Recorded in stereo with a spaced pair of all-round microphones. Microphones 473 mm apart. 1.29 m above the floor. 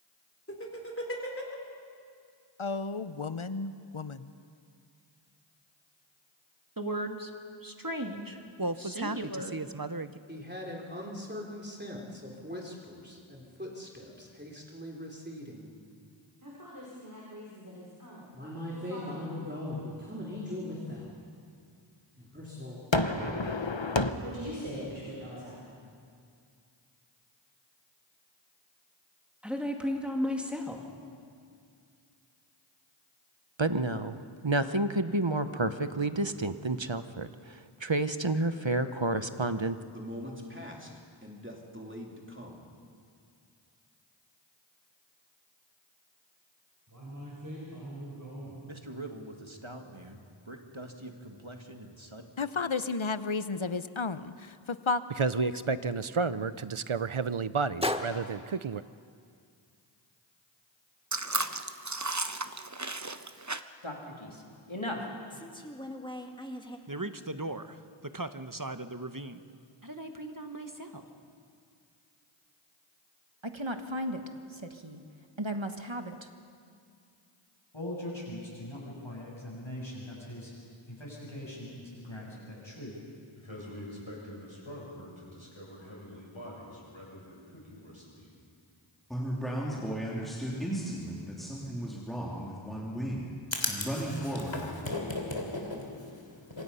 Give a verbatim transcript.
Oh, woman, woman. The words strange, Wolf was happy to see singular, his mother again. He had an uncertain sense of whispers and footsteps hastily receding. Our father seemed to have reasons of his own. On my faith, I will go and come an angel with them. And Percival, what did you say wish would else happen? How did I bring it on myself? But no, nothing could be more perfectly distinct than Chelford, traced in her fair correspondence. The moments passed, and death delayed to come. On my faith, I will go. Mister Ribble was a stout man, brick dusty of complexion and sudden. Our father seemed to have reasons of his own. For fa- Because we expect an astronomer to discover heavenly bodies rather than cooking with. Doctor Geese, enough. Since you went away, I have had... They reached the door, the cut in the side of the ravine. How did I bring it on myself? I cannot find it, said he, and I must have it. All judgments do not require examination, that is, investigation into the grounds of their truth. Because we expect an astronomer to discover heavenly bodies rather than cooking recipe. Farmer Brown's boy understood instantly that something was wrong with one wing, and running forward.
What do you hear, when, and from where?
0.5 s laughter: 25° left (ahead or behind), 4 m
2.6 s a woman speaking: 80° left, 0.9 m
6.8 s a woman speaking: 45° right (ahead or behind), 1.7 m
8.6 s a woman speaking: 45° right (ahead or behind), 0.8 m
10.3 s a woman speaking: 20° right (ahead or behind), 3.5 m
16.4 s a woman speaking: 40° right (ahead or behind), 4 m
18.3 s a man speaking: 25° right (ahead or behind), 3.5 m
22.9 s a gunshot: 65° left (ahead or behind), 0.9 m
24.2 s a woman speaking: 75° right (ahead or behind), 5.5 m
29.4 s a woman speaking: centre (ahead or behind), 2.5 m
33.6 s a woman speaking: 65° right (ahead or behind), 0.8 m
39.9 s a man speaking: 25° right (ahead or behind), 3 m
46.9 s a man speaking: 40° right (ahead or behind), 5 m
48.7 s a man speaking: 70° right (ahead or behind), 2.0 m
52.4 s a woman speaking: 70° left (ahead or behind), 0.8 m
55.1 s a man speaking: 80° right, 0.6 m
57.8 s a gunshot: 10° right (ahead or behind), 0.9 m
61.1 s chewing: 35° right (ahead or behind), 0.7 m
63.8 s a man speaking: 75° left (ahead or behind), 3.5 m
65.3 s a woman speaking: 10° left (ahead or behind), 2 m
66.9 s a man speaking: 40° right (ahead or behind), 0.9 m
69.8 s a woman speaking: 40° right (ahead or behind), 1.6 m
73.4 s a woman speaking: 70° right (ahead or behind), 1.5 m
77.7 s a man speaking: 70° left (ahead or behind), 7 m
83.4 s a man speaking: 75° left (ahead or behind), 7.5 m
89.1 s a man speaking: centre (ahead or behind), 3 m
93.5 s writing: 65° left (ahead or behind), 3 m